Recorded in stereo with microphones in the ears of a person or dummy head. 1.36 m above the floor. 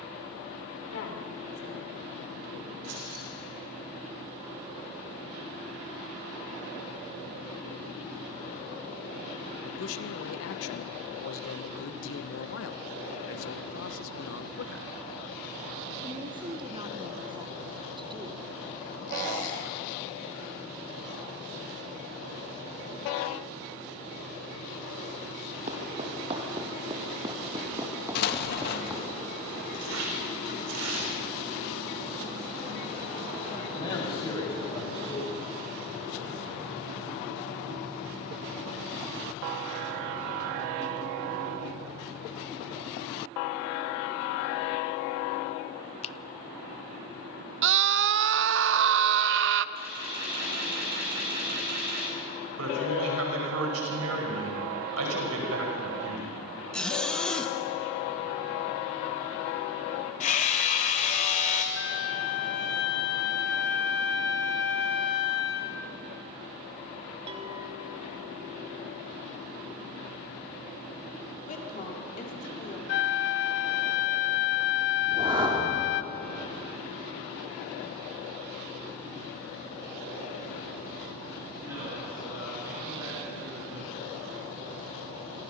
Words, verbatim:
Pushing away action was getting a good deal more violent, and so the process went on quicker. Nathan did not know exactly what to do. But if you only have the courage to marry me, I shall get back my beauty. Quick, Mom, instantly open. No, it's about taking back control of myself.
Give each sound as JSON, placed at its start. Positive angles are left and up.
{"t": 0.9, "sound": "a woman speaking", "side_deg": 75, "distance_m": 5.5}
{"t": 2.8, "sound": "keys jangling", "side_deg": -70, "distance_m": 3.5}
{"t": 9.7, "sound": "a man speaking", "side_deg": 70, "distance_m": 1.4}
{"t": 16.0, "sound": "a woman speaking", "side_deg": -20, "distance_m": 1.4}
{"t": 19.1, "sound": "a squeak", "side_deg": 45, "distance_m": 6.0}
{"t": 25.7, "sound": "footsteps", "side_deg": -35, "distance_m": 3.0}
{"t": 28.1, "sound": "an explosion", "side_deg": 55, "distance_m": 2.0}
{"t": 29.7, "sound": "tearing paper", "side_deg": -80, "distance_m": 4.0}
{"t": 33.6, "sound": "a man speaking", "side_deg": 25, "distance_m": 6.5}
{"t": 46.0, "sound": "a finger snap", "side_deg": 35, "distance_m": 0.7}
{"t": 47.6, "sound": "a scream", "side_deg": -70, "distance_m": 0.8}
{"t": 49.8, "sound": "a gunshot", "side_deg": -55, "distance_m": 7.0}
{"t": 52.6, "sound": "a man speaking", "side_deg": -85, "distance_m": 5.0}
{"t": 56.7, "sound": "a zipper", "side_deg": 5, "distance_m": 1.7}
{"t": 60.2, "sound": "hammering", "side_deg": 40, "distance_m": 2.0}
{"t": 61.8, "sound": "a flute", "side_deg": 60, "distance_m": 1.4}
{"t": 67.3, "sound": "a clink", "side_deg": -30, "distance_m": 1.1}
{"t": 71.5, "sound": "a woman speaking", "side_deg": 45, "distance_m": 3.5}
{"t": 72.9, "sound": "a flute", "side_deg": 55, "distance_m": 0.8}
{"t": 75.0, "sound": "a whoosh", "side_deg": -25, "distance_m": 2.5}
{"t": 81.5, "sound": "a man speaking", "side_deg": -20, "distance_m": 8.5}